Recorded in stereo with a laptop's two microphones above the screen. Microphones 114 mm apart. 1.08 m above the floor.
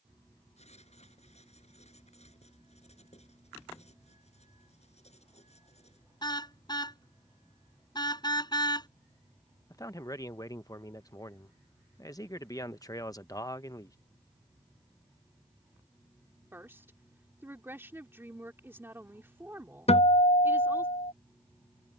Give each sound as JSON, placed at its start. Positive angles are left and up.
{"t": 0.6, "sound": "writing", "side_deg": 70}
{"t": 6.2, "sound": "a car horn", "side_deg": 40}
{"t": 9.7, "sound": "a man speaking", "side_deg": 30}
{"t": 16.5, "sound": "a woman speaking", "side_deg": -20}
{"t": 19.9, "sound": "a guitar", "side_deg": 60}